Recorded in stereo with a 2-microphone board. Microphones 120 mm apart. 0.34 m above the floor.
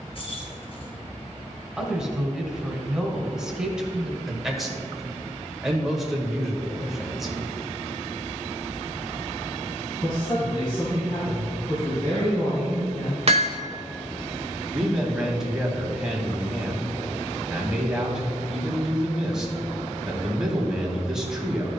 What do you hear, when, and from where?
0.1 s keys jangling: 50° left (ahead or behind), 1.6 m
1.8 s a woman speaking: 5° right (ahead or behind), 1.5 m
4.3 s a man speaking: centre (ahead or behind), 1.3 m
10.0 s a man speaking: 35° left (ahead or behind), 2.5 m
13.3 s hammering: 50° right (ahead or behind), 0.8 m
14.7 s a man speaking: 5° right (ahead or behind), 1.9 m